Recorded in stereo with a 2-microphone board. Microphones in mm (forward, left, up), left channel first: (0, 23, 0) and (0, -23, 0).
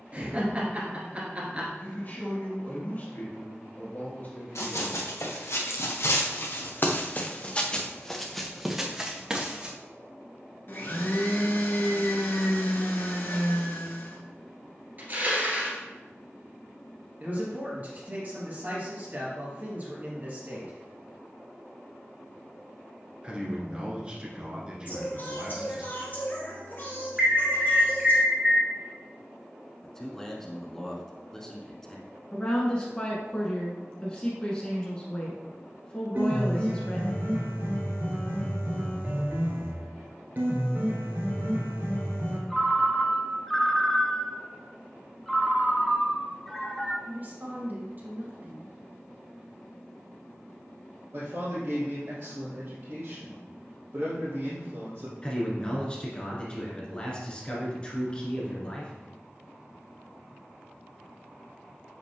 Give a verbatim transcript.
You could show you a newspaper of almost every day. It was important to take some decisive step while things were in this state. Have you acknowledged to God that you have neglected? The two lamps in the loft listened intently. Around this quiet courtier of Sequace angels wait, full royal is his retinue. He responded to nothing. My father gave me an excellent education, but under the influence of Have you acknowledged to God that you have at last discovered the true key of your life?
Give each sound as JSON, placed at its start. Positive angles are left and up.
{"t": 0.1, "sound": "laughter", "side_deg": -25, "distance_m": 2.0}
{"t": 1.8, "sound": "a man speaking", "side_deg": 40, "distance_m": 2.5}
{"t": 4.5, "sound": "running footsteps", "side_deg": 80, "distance_m": 1.8}
{"t": 10.7, "sound": "a blender", "side_deg": 45, "distance_m": 1.2}
{"t": 15.0, "sound": "crushing", "side_deg": -40, "distance_m": 1.5}
{"t": 17.2, "sound": "a man speaking", "side_deg": -35, "distance_m": 3.0}
{"t": 23.2, "sound": "a man speaking", "side_deg": -20, "distance_m": 1.4}
{"t": 24.9, "sound": "singing", "side_deg": 45, "distance_m": 2.0}
{"t": 27.2, "sound": "an alarm", "side_deg": -10, "distance_m": 1.0}
{"t": 29.8, "sound": "a man speaking", "side_deg": 10, "distance_m": 1.0}
{"t": 32.3, "sound": "a woman speaking", "side_deg": 20, "distance_m": 1.1}
{"t": 36.1, "sound": "a piano", "side_deg": -50, "distance_m": 1.2}
{"t": 42.5, "sound": "a ringtone", "side_deg": 5, "distance_m": 0.8}
{"t": 47.1, "sound": "a woman speaking", "side_deg": -40, "distance_m": 1.5}
{"t": 51.1, "sound": "a man speaking", "side_deg": -45, "distance_m": 2.0}
{"t": 55.2, "sound": "a man speaking", "side_deg": 25, "distance_m": 1.5}